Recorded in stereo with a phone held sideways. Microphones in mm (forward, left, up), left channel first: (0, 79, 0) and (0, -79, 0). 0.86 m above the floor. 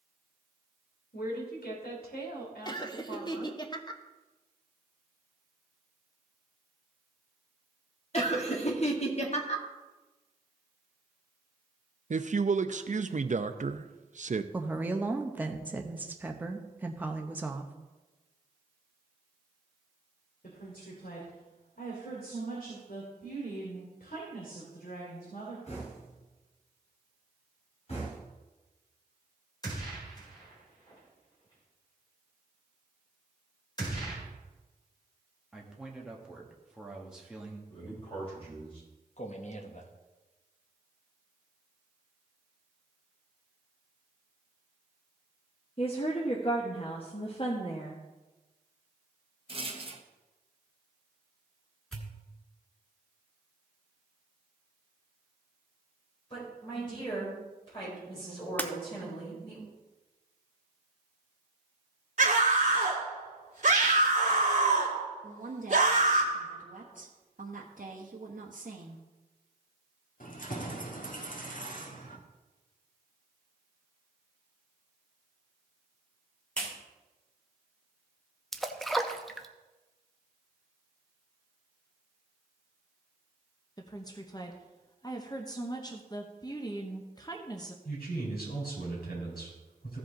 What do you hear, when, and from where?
1.1 s a woman speaking: 80° left, 3 m
2.6 s laughter: 30° left (ahead or behind), 0.9 m
8.1 s laughter: 45° left (ahead or behind), 1.7 m
12.1 s a man speaking: 50° right (ahead or behind), 0.5 m
14.5 s a woman speaking: 10° right (ahead or behind), 0.8 m
20.4 s a woman speaking: 60° left (ahead or behind), 2.5 m
25.7 s knocking: 40° left (ahead or behind), 3 m
29.6 s a gunshot: 25° left (ahead or behind), 4 m
35.5 s a man speaking: 5° right (ahead or behind), 1.6 m
37.7 s a man speaking: 35° left (ahead or behind), 5 m
39.2 s a man speaking: 45° left (ahead or behind), 1.1 m
45.8 s a woman speaking: 35° left (ahead or behind), 1.1 m
49.5 s a rattle: 35° right (ahead or behind), 1.0 m
51.9 s a pop: 5° left (ahead or behind), 1.5 m
56.3 s a woman speaking: 35° left (ahead or behind), 4.5 m
58.6 s breaking glass: 10° left (ahead or behind), 0.7 m
62.2 s a scream: 50° right (ahead or behind), 2.5 m
65.2 s a woman speaking: 55° right (ahead or behind), 1.2 m
70.2 s keys jangling: 60° left (ahead or behind), 1.2 m
76.6 s a clap: 5° left (ahead or behind), 2.5 m
78.5 s a splash: centre (ahead or behind), 0.6 m
83.8 s a woman speaking: 25° left (ahead or behind), 0.8 m
87.8 s a man speaking: 75° left (ahead or behind), 4 m